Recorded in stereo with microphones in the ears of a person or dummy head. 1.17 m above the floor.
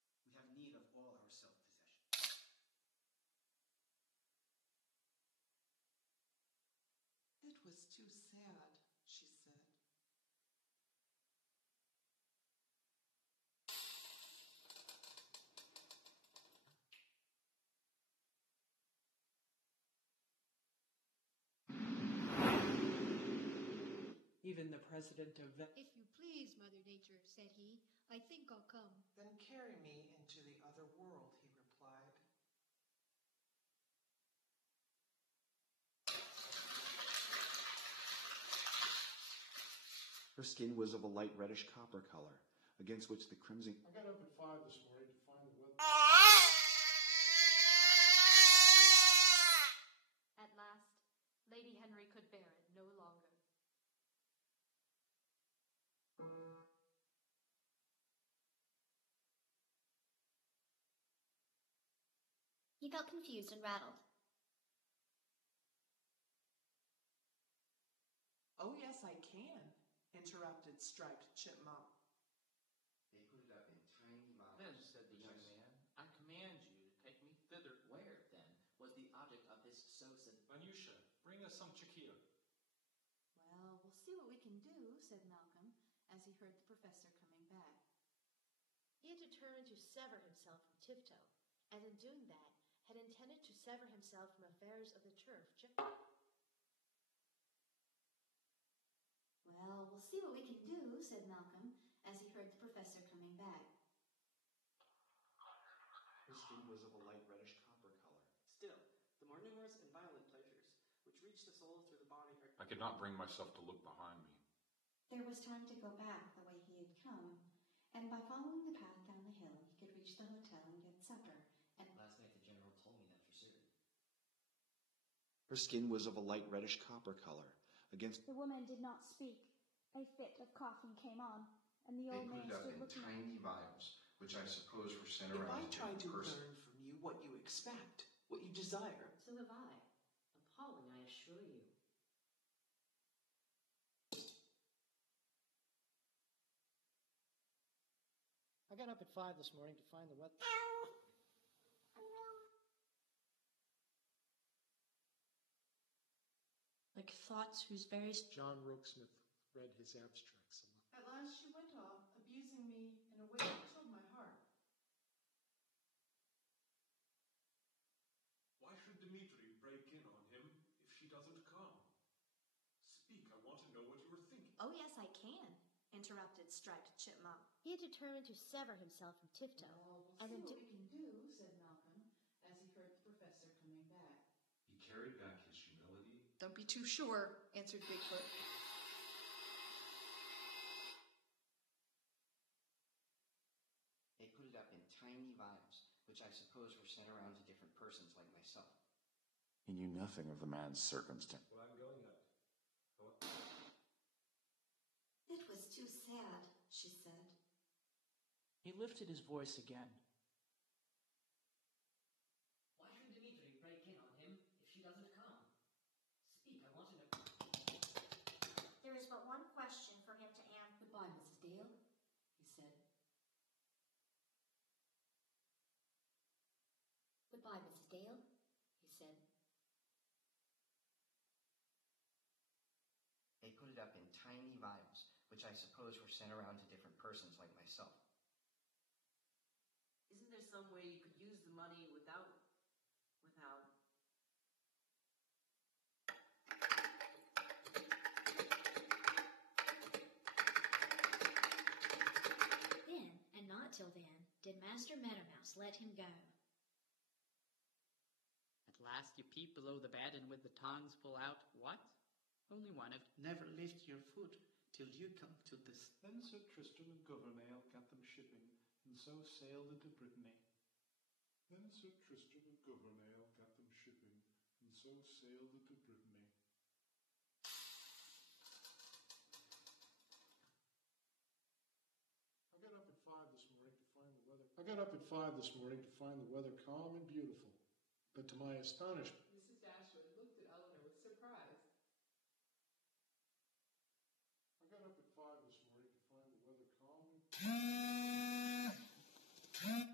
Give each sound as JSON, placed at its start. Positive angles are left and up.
{"t": 0.2, "sound": "a man speaking", "side_deg": 80, "distance_m": 2.5}
{"t": 2.1, "sound": "a camera shutter", "side_deg": 0, "distance_m": 0.9}
{"t": 7.4, "sound": "a woman speaking", "side_deg": 60, "distance_m": 1.7}
{"t": 13.7, "sound": "frying", "side_deg": 30, "distance_m": 1.1}
{"t": 16.9, "sound": "a finger snap", "side_deg": 70, "distance_m": 4.0}
{"t": 21.7, "sound": "a whoosh", "side_deg": 15, "distance_m": 0.6}
{"t": 24.4, "sound": "a woman speaking", "side_deg": 40, "distance_m": 0.8}
{"t": 25.8, "sound": "a woman speaking", "side_deg": -50, "distance_m": 0.7}
{"t": 29.2, "sound": "a woman speaking", "side_deg": 0, "distance_m": 4.0}
{"t": 36.1, "sound": "crumpling", "side_deg": 85, "distance_m": 4.0}
{"t": 40.4, "sound": "a man speaking", "side_deg": -10, "distance_m": 0.5}
{"t": 43.8, "sound": "a man speaking", "side_deg": 50, "distance_m": 4.5}
{"t": 45.8, "sound": "a baby crying", "side_deg": -15, "distance_m": 0.7}
{"t": 50.4, "sound": "a woman speaking", "side_deg": 10, "distance_m": 1.3}
{"t": 56.2, "sound": "a piano", "side_deg": 80, "distance_m": 2.0}
{"t": 62.8, "sound": "a woman speaking", "side_deg": 0, "distance_m": 1.0}
{"t": 68.6, "sound": "a woman speaking", "side_deg": -50, "distance_m": 1.4}
{"t": 73.1, "sound": "a man speaking", "side_deg": 75, "distance_m": 2.5}
{"t": 74.6, "sound": "a man speaking", "side_deg": 10, "distance_m": 2.5}
{"t": 77.8, "sound": "a man speaking", "side_deg": -10, "distance_m": 2.0}
{"t": 80.5, "sound": "a man speaking", "side_deg": -40, "distance_m": 1.9}
{"t": 83.4, "sound": "a woman speaking", "side_deg": -55, "distance_m": 1.1}
{"t": 89.0, "sound": "a woman speaking", "side_deg": -30, "distance_m": 1.1}
{"t": 95.8, "sound": "a thud", "side_deg": 40, "distance_m": 1.2}
{"t": 99.5, "sound": "a woman speaking", "side_deg": 65, "distance_m": 2.5}
{"t": 104.8, "sound": "a man speaking", "side_deg": 80, "distance_m": 3.5}
{"t": 106.3, "sound": "a man speaking", "side_deg": 0, "distance_m": 3.0}
{"t": 108.5, "sound": "a man speaking", "side_deg": 10, "distance_m": 4.0}
{"t": 112.6, "sound": "a man speaking", "side_deg": 10, "distance_m": 1.5}
{"t": 115.1, "sound": "a woman speaking", "side_deg": 35, "distance_m": 3.0}
{"t": 122.0, "sound": "a man speaking", "side_deg": 40, "distance_m": 2.0}
{"t": 125.5, "sound": "a man speaking", "side_deg": -30, "distance_m": 0.6}
{"t": 128.3, "sound": "a woman speaking", "side_deg": 20, "distance_m": 0.6}
{"t": 132.1, "sound": "a man speaking", "side_deg": 75, "distance_m": 5.0}
{"t": 135.3, "sound": "a woman speaking", "side_deg": 35, "distance_m": 2.5}
{"t": 139.2, "sound": "a woman speaking", "side_deg": 25, "distance_m": 2.0}
{"t": 144.1, "sound": "dishes clattering", "side_deg": 20, "distance_m": 1.4}
{"t": 148.7, "sound": "a man speaking", "side_deg": -30, "distance_m": 0.6}
{"t": 150.4, "sound": "a cat meowing", "side_deg": -25, "distance_m": 0.6}
{"t": 157.0, "sound": "a woman speaking", "side_deg": -45, "distance_m": 0.7}
{"t": 158.3, "sound": "a man speaking", "side_deg": 55, "distance_m": 0.8}
{"t": 160.9, "sound": "a woman speaking", "side_deg": 50, "distance_m": 4.0}
{"t": 163.4, "sound": "a door slam", "side_deg": 60, "distance_m": 2.5}
{"t": 168.6, "sound": "a man speaking", "side_deg": 80, "distance_m": 4.5}
{"t": 174.6, "sound": "a woman speaking", "side_deg": -60, "distance_m": 0.9}
{"t": 177.7, "sound": "a woman speaking", "side_deg": 25, "distance_m": 0.5}
{"t": 179.6, "sound": "a woman speaking", "side_deg": 45, "distance_m": 5.0}
{"t": 184.7, "sound": "a man speaking", "side_deg": 70, "distance_m": 6.0}
{"t": 186.4, "sound": "a woman speaking", "side_deg": -70, "distance_m": 1.0}
{"t": 187.8, "sound": "a blender", "side_deg": 65, "distance_m": 3.5}
{"t": 194.2, "sound": "a man speaking", "side_deg": 35, "distance_m": 1.7}
{"t": 199.7, "sound": "a man speaking", "side_deg": -5, "distance_m": 0.5}
{"t": 201.5, "sound": "a man speaking", "side_deg": 60, "distance_m": 3.5}
{"t": 203.2, "sound": "a pop", "side_deg": -25, "distance_m": 0.8}
{"t": 205.3, "sound": "a woman speaking", "side_deg": 75, "distance_m": 3.5}
{"t": 208.7, "sound": "a man speaking", "side_deg": 0, "distance_m": 0.7}
{"t": 212.8, "sound": "a man speaking", "side_deg": 40, "distance_m": 5.5}
{"t": 217.1, "sound": "a clap", "side_deg": -30, "distance_m": 0.6}
{"t": 218.8, "sound": "a woman speaking", "side_deg": 80, "distance_m": 2.5}
{"t": 220.8, "sound": "a woman speaking", "side_deg": -35, "distance_m": 3.0}
{"t": 227.3, "sound": "a woman speaking", "side_deg": 25, "distance_m": 2.0}
{"t": 233.4, "sound": "a man speaking", "side_deg": 15, "distance_m": 1.9}
{"t": 240.1, "sound": "a woman speaking", "side_deg": -10, "distance_m": 3.5}
{"t": 246.1, "sound": "typing on a keyboard", "side_deg": -75, "distance_m": 0.8}
{"t": 252.8, "sound": "a woman speaking", "side_deg": 45, "distance_m": 1.3}
{"t": 258.7, "sound": "a man speaking", "side_deg": 65, "distance_m": 0.6}
{"t": 263.2, "sound": "a man speaking", "side_deg": -50, "distance_m": 1.1}
{"t": 266.0, "sound": "a man speaking", "side_deg": 5, "distance_m": 1.8}
{"t": 271.5, "sound": "a man speaking", "side_deg": 55, "distance_m": 1.8}
{"t": 277.4, "sound": "frying", "side_deg": 45, "distance_m": 2.0}
{"t": 282.5, "sound": "a man speaking", "side_deg": 80, "distance_m": 1.7}
{"t": 284.6, "sound": "a man speaking", "side_deg": -45, "distance_m": 0.9}
{"t": 289.3, "sound": "a woman speaking", "side_deg": 85, "distance_m": 3.0}
{"t": 294.6, "sound": "a man speaking", "side_deg": 0, "distance_m": 2.5}
{"t": 297.3, "sound": "a phone buzzing", "side_deg": 35, "distance_m": 0.5}